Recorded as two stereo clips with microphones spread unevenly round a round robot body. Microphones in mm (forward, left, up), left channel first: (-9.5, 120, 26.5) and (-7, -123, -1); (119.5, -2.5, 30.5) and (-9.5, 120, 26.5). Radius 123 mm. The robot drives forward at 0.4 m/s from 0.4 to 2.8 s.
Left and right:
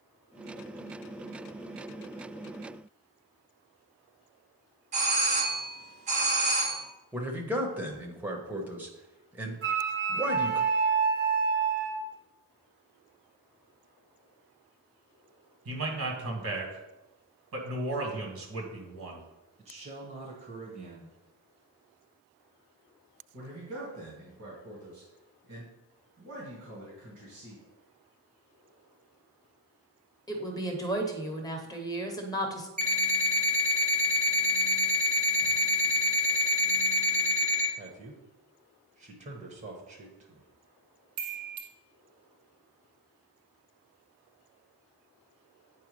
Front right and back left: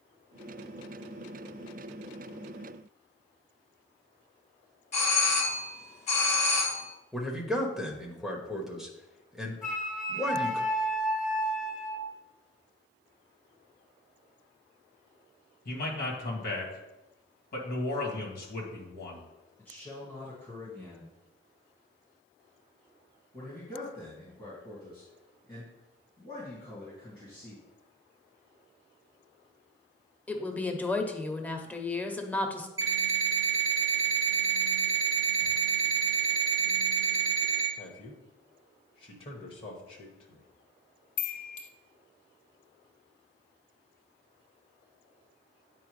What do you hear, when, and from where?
4.9 s a doorbell: 60° right, 1.8 m
7.1 s a man speaking: 140° right, 1.0 m
9.6 s a flute: 120° right, 1.5 m
15.7 s a man speaking: 80° right, 1.9 m
19.6 s a man speaking: 120° right, 1.3 m
23.3 s a man speaking: 105° right, 3 m
30.3 s a woman speaking: 25° left, 0.9 m
32.8 s an alarm clock: 145° right, 1.6 m
37.8 s a man speaking: 75° right, 1.0 m
41.2 s a chime: 55° right, 0.8 m